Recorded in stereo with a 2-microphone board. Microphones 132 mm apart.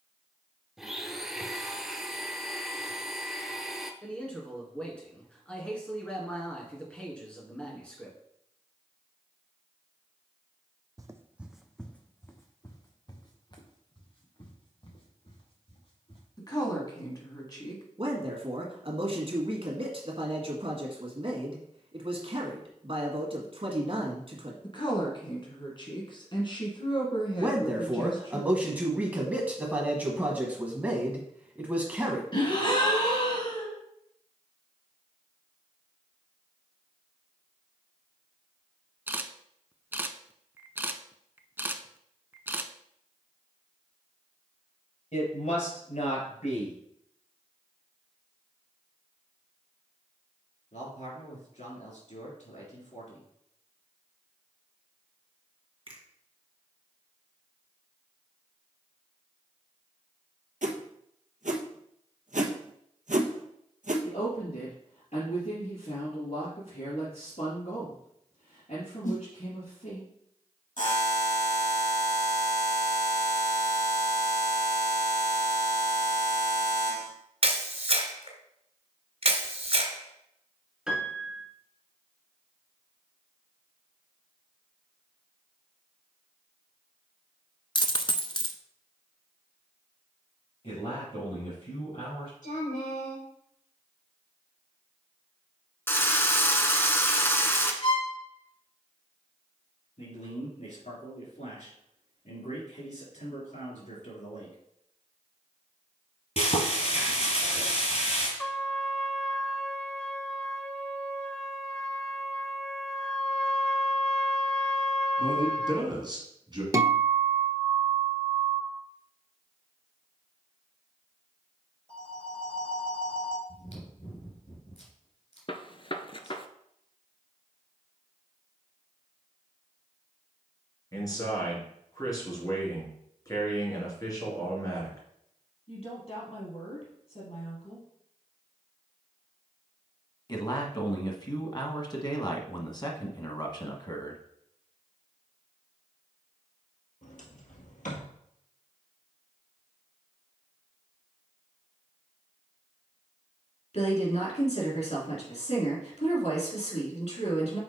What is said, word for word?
In the interval of waiting, I hastily ran my eye through the pages of the manuscript. The color came to her cheek. When, therefore, a motion to recommit the financial projects was made, it was carried by a vote of twenty-nine to twenty. The color came to her cheeks, and she threw up her head. When, therefore, a motion to recommit the financial projects was made, it was carried. It must not be. Law partner with John L. Stewart till eighteen forty. He opened it, and within he found a lock of hair like spun gold, and from which came a faint It lacked only a few hours. Janet. They gleam, they sparkle, they flash, and great heavy September clouds drift over the lake. But it does. Just Inside, Chris was waiting, carrying an official automatic. You don't doubt my word? Said my uncle. It lacked only a few hours to daylight when the second interruption occurred. Billy did not consider herself much of a singer, but her voice was sweet and true and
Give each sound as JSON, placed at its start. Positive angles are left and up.
{"t": 0.8, "sound": "a blender", "side_deg": 0, "distance_m": 0.8}
{"t": 4.0, "sound": "a man speaking", "side_deg": 5, "distance_m": 2.5}
{"t": 11.0, "sound": "footsteps", "side_deg": -30, "distance_m": 0.6}
{"t": 16.4, "sound": "a woman speaking", "side_deg": 30, "distance_m": 1.7}
{"t": 18.0, "sound": "a man speaking", "side_deg": -45, "distance_m": 1.6}
{"t": 24.6, "sound": "a woman speaking", "side_deg": 35, "distance_m": 1.7}
{"t": 27.4, "sound": "a man speaking", "side_deg": -10, "distance_m": 1.1}
{"t": 32.3, "sound": "a gasp", "side_deg": 40, "distance_m": 2.0}
{"t": 39.1, "sound": "a camera shutter", "side_deg": -15, "distance_m": 0.5}
{"t": 45.1, "sound": "a woman speaking", "side_deg": 65, "distance_m": 3.0}
{"t": 50.7, "sound": "a man speaking", "side_deg": 65, "distance_m": 3.0}
{"t": 55.9, "sound": "a finger snap", "side_deg": -45, "distance_m": 2.5}
{"t": 60.6, "sound": "a whoosh", "side_deg": -75, "distance_m": 1.1}
{"t": 64.0, "sound": "a woman speaking", "side_deg": 60, "distance_m": 4.0}
{"t": 69.0, "sound": "a snare drum", "side_deg": 85, "distance_m": 1.6}
{"t": 70.8, "sound": "a buzzer", "side_deg": 70, "distance_m": 3.0}
{"t": 77.4, "sound": "a camera shutter", "side_deg": -50, "distance_m": 2.0}
{"t": 80.9, "sound": "a piano", "side_deg": -5, "distance_m": 2.0}
{"t": 87.8, "sound": "a dropped coin", "side_deg": 40, "distance_m": 0.5}
{"t": 90.6, "sound": "a man speaking", "side_deg": 45, "distance_m": 4.0}
{"t": 92.4, "sound": "a woman speaking", "side_deg": 75, "distance_m": 4.0}
{"t": 95.9, "sound": "a drill", "side_deg": 15, "distance_m": 0.8}
{"t": 97.8, "sound": "a violin", "side_deg": 40, "distance_m": 0.9}
{"t": 100.0, "sound": "a man speaking", "side_deg": 65, "distance_m": 3.0}
{"t": 106.4, "sound": "frying", "side_deg": 55, "distance_m": 2.0}
{"t": 108.4, "sound": "a trumpet", "side_deg": 10, "distance_m": 0.6}
{"t": 115.2, "sound": "a man speaking", "side_deg": -35, "distance_m": 2.0}
{"t": 116.7, "sound": "a guitar", "side_deg": -30, "distance_m": 1.1}
{"t": 121.9, "sound": "a phone ringing", "side_deg": 35, "distance_m": 1.6}
{"t": 123.5, "sound": "chewing", "side_deg": 55, "distance_m": 2.5}
{"t": 125.5, "sound": "a gunshot", "side_deg": 40, "distance_m": 0.5}
{"t": 130.9, "sound": "a man speaking", "side_deg": 25, "distance_m": 2.5}
{"t": 135.7, "sound": "a woman speaking", "side_deg": 50, "distance_m": 4.0}
{"t": 140.3, "sound": "a man speaking", "side_deg": 35, "distance_m": 1.1}
{"t": 147.0, "sound": "a sliding door", "side_deg": 80, "distance_m": 1.7}
{"t": 153.7, "sound": "a woman speaking", "side_deg": 55, "distance_m": 2.5}